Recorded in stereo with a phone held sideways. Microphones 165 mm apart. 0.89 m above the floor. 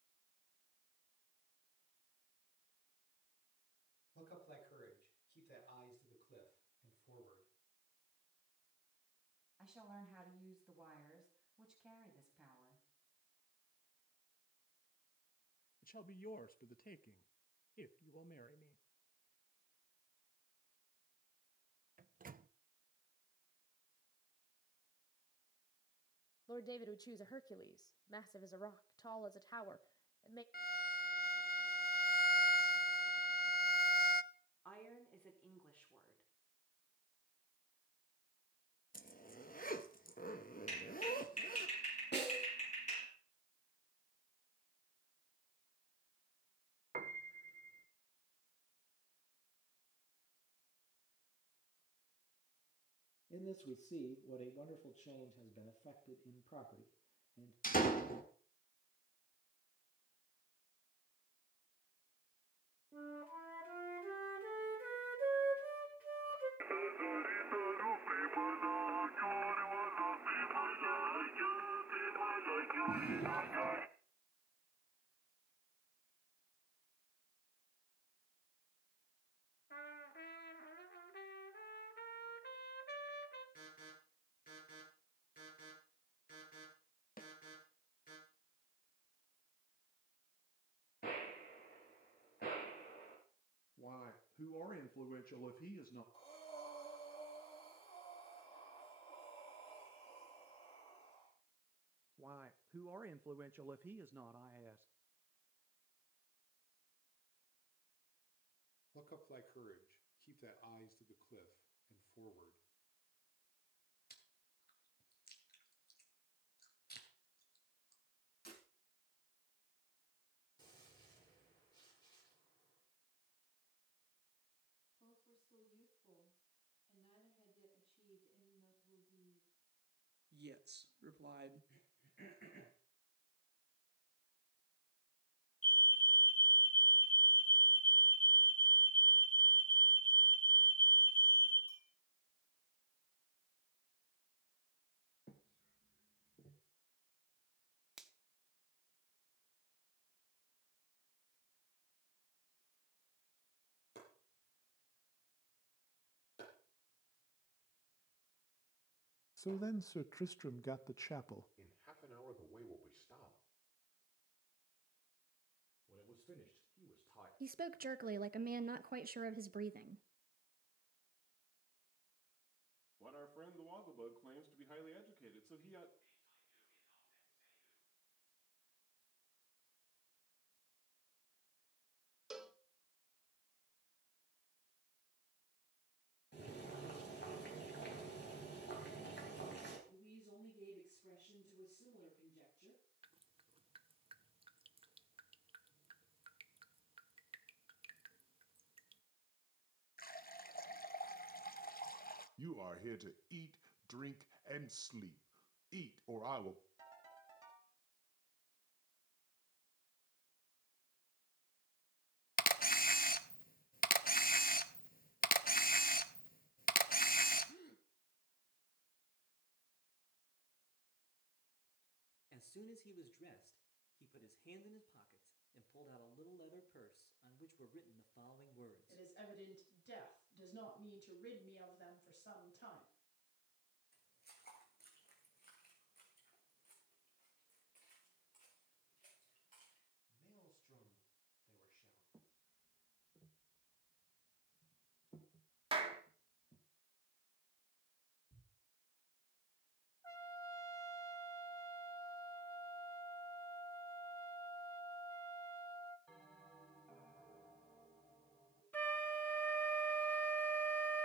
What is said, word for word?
Look up thy courage. Keep thy eyes to the cliff and forward. I shall learn how to use the wires which carry this power. It shall be yours for the taking, if you will marry me. Lord David would choose a Hercules, massive as a rock, tall as a tower, and make... Iron is an English word. In this we see what a wonderful change has been effected in property, and why, who are influential if he is not? Why, who are influential if he is not, I ask? Look up thy courage. Keep thy eyes to the cliff and forward. Both were still youthful, and neither had yet achieved any notable deed. Yes, replied. So then Sir Tristram got the chapel. In half an hour the way will be stopped. When it was finished, he was tired. He spoke jerkily, like a man not quite sure of his breathing. But our friend the Wogglebug claims to be highly educated, so he ought... expression to a similar conjecture. You are here to eat, drink, and sleep. Eat, or I will... As soon as he was dressed, he put his hands in his pockets and pulled out a little leather purse on which were written the following words. It is evident death does not mean to rid me of them for some time. Maelstrom, they were shouting.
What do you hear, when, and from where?
4.2 s a man speaking: 80° left, 7 m; by 7.5 s 85° left, 9 m
9.6 s a woman speaking: 5° right (ahead or behind), 5 m
15.8 s a woman speaking: 55° left (ahead or behind), 0.8 m
22.0 s a microwave: 55° right (ahead or behind), 0.5 m
26.5 s a woman speaking: 20° left (ahead or behind), 0.8 m
30.5 s a violin: 60° left (ahead or behind), 0.5 m
34.6 s a woman speaking: 10° left (ahead or behind), 3 m
38.9 s a zipper: 55° left (ahead or behind), 1.1 m
40.7 s a clap: 45° left (ahead or behind), 8.5 m
42.1 s a snare drum: 85° left, 4 m
46.9 s a piano: 45° right (ahead or behind), 0.7 m
53.3 s a man speaking: 40° left (ahead or behind), 1.9 m
57.6 s a door slam: 55° left (ahead or behind), 1.7 m
62.9 s a flute: 10° right (ahead or behind), 3.5 m
66.6 s singing: 10° right (ahead or behind), 0.6 m
72.9 s a drawer: 70° left (ahead or behind), 2 m
79.7 s a trumpet: 70° left (ahead or behind), 1.2 m
83.5 s an alarm: 55° left (ahead or behind), 9 m
87.2 s a snare drum: 55° left (ahead or behind), 1.0 m
91.0 s a gunshot: 65° left (ahead or behind), 8.5 m
93.8 s a man speaking: 55° left (ahead or behind), 1.6 m
96.1 s breathing: 35° left (ahead or behind), 7.5 m
102.2 s a man speaking: 10° right (ahead or behind), 0.6 m
108.9 s a man speaking: 60° left (ahead or behind), 1.8 m
114.1 s chewing: 65° left (ahead or behind), 2.5 m
118.5 s breaking glass: 60° left (ahead or behind), 8.5 m
120.6 s a gunshot: 25° left (ahead or behind), 7 m
125.0 s a woman speaking: 35° left (ahead or behind), 7.5 m
130.3 s a woman speaking: 75° right (ahead or behind), 1.1 m
131.7 s throat clearing: 80° left, 6.5 m
135.6 s a fire alarm: 50° left (ahead or behind), 2.5 m
141.7 s a clink: 35° left (ahead or behind), 7.5 m
145.3 s footsteps: 65° left (ahead or behind), 2 m; by 146.6 s 60° left (ahead or behind), 2.5 m
148.0 s a finger snap: 5° right (ahead or behind), 1.1 m
153.9 s chopping: 75° left (ahead or behind), 7 m
159.4 s a man speaking: 20° left (ahead or behind), 0.6 m
161.6 s a man speaking: 5° left (ahead or behind), 3 m
165.9 s a man speaking: 10° left (ahead or behind), 2.5 m
167.4 s a woman speaking: 55° right (ahead or behind), 0.7 m
173.0 s a man speaking: 5° left (ahead or behind), 2 m
176.0 s whispering: 80° left, 5 m
182.3 s a cowbell: 5° right (ahead or behind), 0.5 m
186.3 s boiling: 85° left, 4 m
189.9 s a woman speaking: 85° left, 8.5 m
193.0 s dripping: 30° right (ahead or behind), 0.6 m
200.0 s a running tap: 60° left (ahead or behind), 0.6 m
202.4 s a man speaking: 25° right (ahead or behind), 0.7 m
206.8 s a ringtone: 20° right (ahead or behind), 5.5 m
212.4 s a camera shutter: 55° left (ahead or behind), 0.7 m
217.5 s a gasp: 65° left (ahead or behind), 1.3 m
222.3 s a man speaking: 70° left (ahead or behind), 1.9 m
228.9 s a woman speaking: 80° left, 5.5 m
233.9 s footsteps: 65° left (ahead or behind), 3 m; by 239.8 s 50° left (ahead or behind), 8.5 m
240.1 s a man speaking: 50° left (ahead or behind), 7.5 m
242.1 s footsteps: 15° right (ahead or behind), 2 m; by 246.7 s 45° left (ahead or behind), 3 m
245.7 s a clap: 30° right (ahead or behind), 1.5 m
248.3 s a thud: 85° left, 5.5 m
250.0 s a trumpet: 20° left (ahead or behind), 0.9 m
256.1 s a bell: 5° left (ahead or behind), 3.5 m
258.7 s a flute: 10° left (ahead or behind), 1.5 m